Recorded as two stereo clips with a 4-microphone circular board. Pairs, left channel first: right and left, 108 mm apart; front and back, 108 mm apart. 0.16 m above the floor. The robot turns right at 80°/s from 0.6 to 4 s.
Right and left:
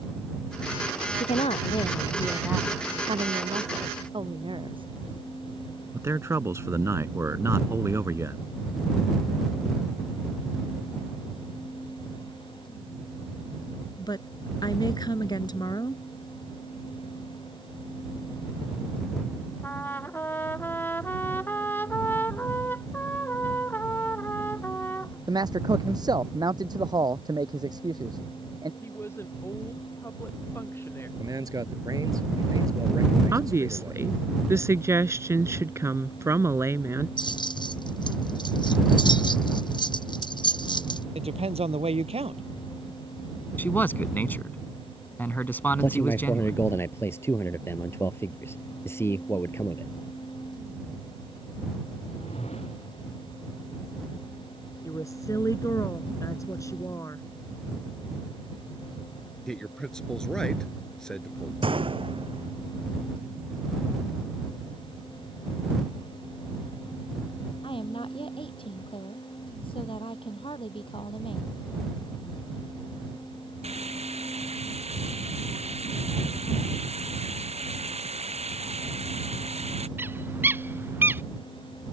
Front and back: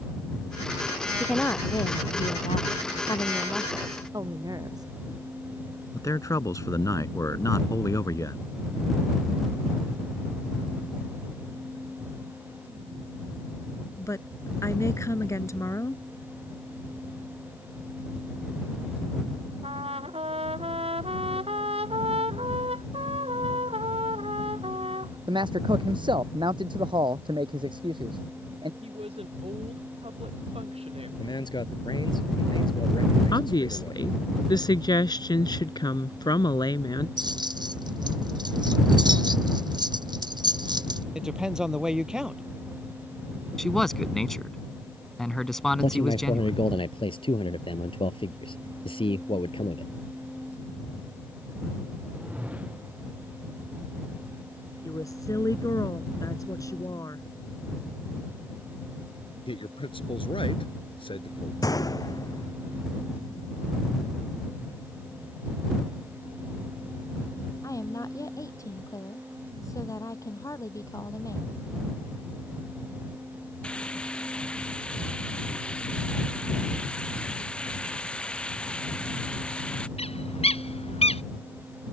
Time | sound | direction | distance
1.2 | a woman speaking | 95° right | ?
5.9 | a man speaking | 40° left | ?
14.0 | a woman speaking | 55° right | ?
19.6 | a trumpet | 160° right | ?
25.3 | a man speaking | 140° left | ?
28.8 | a woman speaking | 155° right | ?
31.2 | a man speaking | 40° left | ?
33.3 | a woman speaking | 35° left | ?
37.2 | keys jangling | 135° right | ?
41.1 | a woman speaking | 95° left | ?
43.6 | a man speaking | 80° right | ?
45.8 | a man speaking | 25° right | ?
52.1 | a whoosh | 105° right | ?
54.9 | a woman speaking | 45° right | ?
59.5 | a man speaking | 5° right | ?
61.6 | a gunshot | 55° left | ?
67.6 | a woman speaking | 55° right | ?
73.6 | frying | 80° left | ?
80.0 | a bird | 20° left | ?